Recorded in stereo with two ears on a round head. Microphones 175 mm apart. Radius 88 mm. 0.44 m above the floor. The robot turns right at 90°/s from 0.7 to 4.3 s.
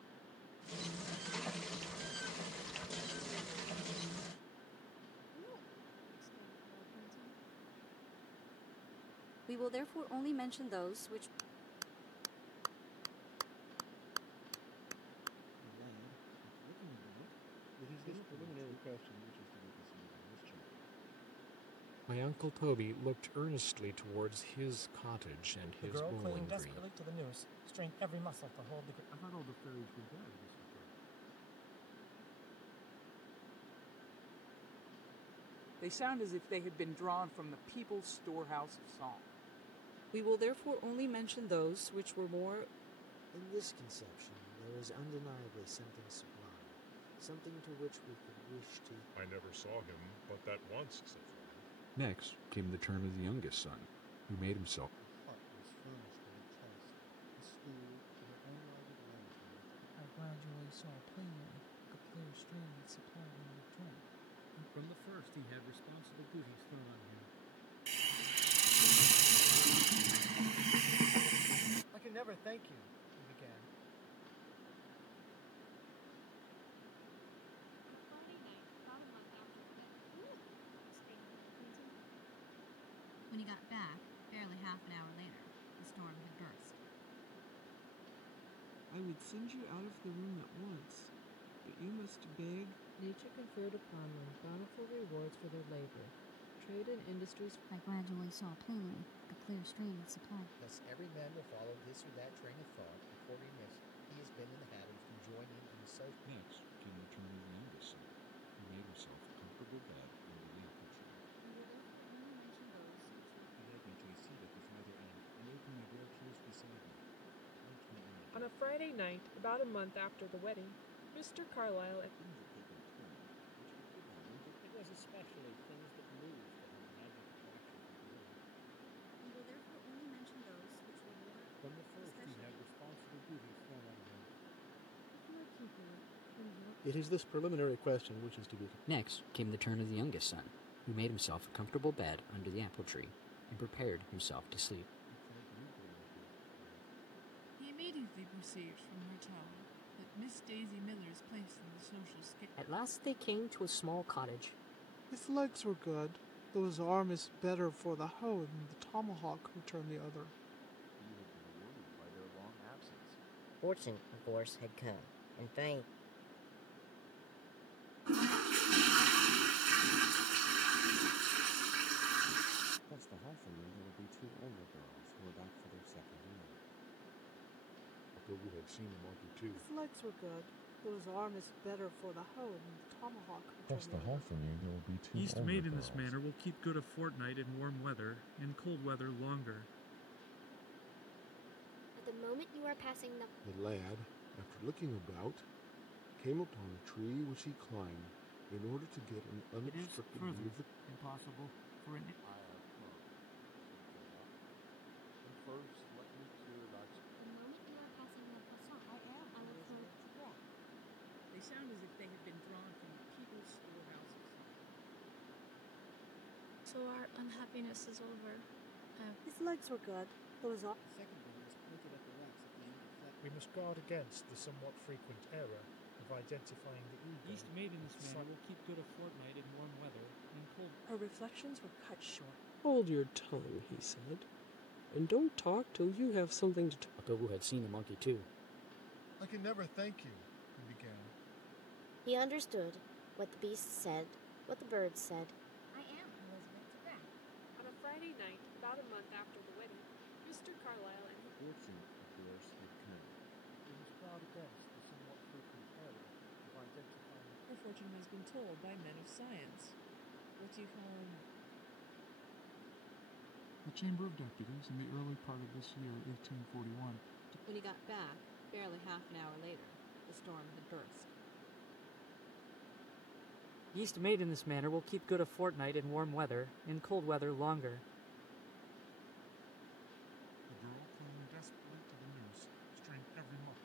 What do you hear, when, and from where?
5.3 s a woman speaking: 20° left (ahead or behind)
9.5 s a woman speaking: centre (ahead or behind)
11.4 s a clap: 20° right (ahead or behind)
15.6 s a man speaking: 65° right (ahead or behind)
17.8 s a man speaking: 5° right (ahead or behind)
22.1 s a man speaking: 40° right (ahead or behind)
25.8 s a man speaking: 25° right (ahead or behind)
29.1 s a man speaking: 10° left (ahead or behind)
35.8 s a woman speaking: 15° right (ahead or behind)
40.1 s a woman speaking: 40° right (ahead or behind)
43.3 s a man speaking: 20° right (ahead or behind)
49.1 s a man speaking: 50° right (ahead or behind)
52.0 s a man speaking: 20° right (ahead or behind)
55.0 s a man speaking: 45° right (ahead or behind)
60.0 s a woman speaking: 20° left (ahead or behind)
64.8 s a man speaking: 75° right (ahead or behind)
67.9 s a hiss: 35° right (ahead or behind)
71.9 s a man speaking: 10° right (ahead or behind)
77.9 s a woman speaking: 85° right
80.1 s a woman speaking: 45° left (ahead or behind)
83.3 s a woman speaking: 65° left (ahead or behind)
88.9 s a woman speaking: 35° right (ahead or behind)
93.0 s a woman speaking: 50° left (ahead or behind)
97.7 s a woman speaking: 20° left (ahead or behind)
100.6 s a man speaking: 40° left (ahead or behind)
106.2 s a man speaking: 65° right (ahead or behind)
111.4 s a woman speaking: 65° right (ahead or behind)
113.6 s a man speaking: 45° right (ahead or behind)
118.3 s a woman speaking: 40° left (ahead or behind)
122.2 s a man speaking: 30° right (ahead or behind)
124.6 s a man speaking: 35° left (ahead or behind)
129.2 s a woman speaking: centre (ahead or behind)
131.6 s a man speaking: 10° right (ahead or behind)
135.1 s a woman speaking: 45° left (ahead or behind)
136.8 s a man speaking: 30° left (ahead or behind)
138.9 s a man speaking: 25° left (ahead or behind)
145.1 s a man speaking: 55° left (ahead or behind)
147.6 s a woman speaking: 40° right (ahead or behind)
152.6 s a man speaking: 20° left (ahead or behind)
155.1 s a woman speaking: centre (ahead or behind)
161.0 s a man speaking: 5° right (ahead or behind)
163.6 s a man speaking: 40° left (ahead or behind)
168.1 s a toilet flushing: 80° right
172.9 s a man speaking: 15° left (ahead or behind)
178.2 s a man speaking: 5° right (ahead or behind)
179.5 s a woman speaking: 10° right (ahead or behind)
183.7 s a man speaking: 40° right (ahead or behind)
185.1 s a man speaking: 60° left (ahead or behind)
192.0 s a woman speaking: 40° right (ahead or behind)
193.4 s a man speaking: 5° right (ahead or behind)
199.7 s a man speaking: 10° left (ahead or behind)
202.2 s a man speaking: 25° right (ahead or behind)
207.1 s a woman speaking: 80° right
208.9 s a woman speaking: 15° left (ahead or behind)
211.3 s a woman speaking: 40° right (ahead or behind)
216.7 s a woman speaking: 55° right (ahead or behind)
219.3 s a woman speaking: 15° right (ahead or behind)
220.8 s a man speaking: 45° left (ahead or behind)
223.2 s a man speaking: 45° left (ahead or behind)
227.2 s a man speaking: 60° right (ahead or behind)
230.9 s a woman speaking: 5° right (ahead or behind)
232.6 s a woman speaking: 35° left (ahead or behind)
237.0 s a man speaking: 25° right (ahead or behind)
239.2 s a man speaking: 55° left (ahead or behind)
242.1 s a woman speaking: 30° right (ahead or behind)
245.7 s a woman speaking: 50° right (ahead or behind)
247.6 s a woman speaking: 40° left (ahead or behind)
251.4 s a man speaking: 70° left (ahead or behind)
253.7 s a man speaking: 10° left (ahead or behind)
257.5 s a woman speaking: 45° right (ahead or behind)
263.6 s a man speaking: 30° left (ahead or behind)
267.5 s a woman speaking: 30° right (ahead or behind)
273.7 s a man speaking: 15° right (ahead or behind)
280.5 s a man speaking: 60° right (ahead or behind)